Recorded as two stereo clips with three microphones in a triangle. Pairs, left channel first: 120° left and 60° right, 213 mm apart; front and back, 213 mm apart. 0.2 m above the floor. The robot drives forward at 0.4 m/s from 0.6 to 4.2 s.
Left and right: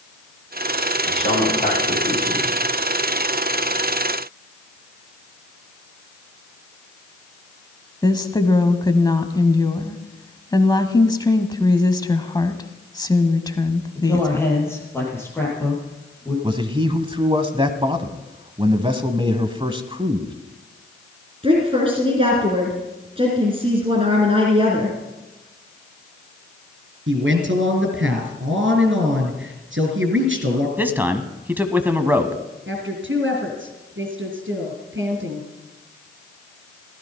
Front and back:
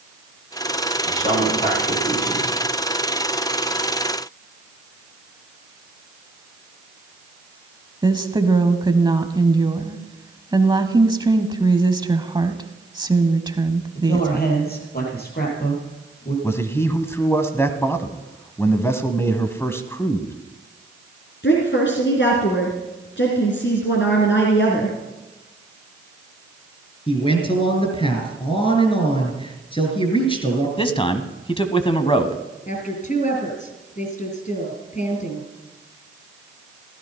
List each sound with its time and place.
1.1 s a man speaking: 55° left, 8 m
8.0 s a woman speaking: 155° left, 1.1 m
13.9 s a man speaking: 40° left, 6 m
16.4 s a man speaking: 60° right, 1.0 m
21.4 s a woman speaking: straight ahead, 2.5 m
27.1 s a man speaking: 60° right, 3 m
30.8 s a man speaking: 10° left, 1.0 m
32.7 s a woman speaking: 50° right, 4 m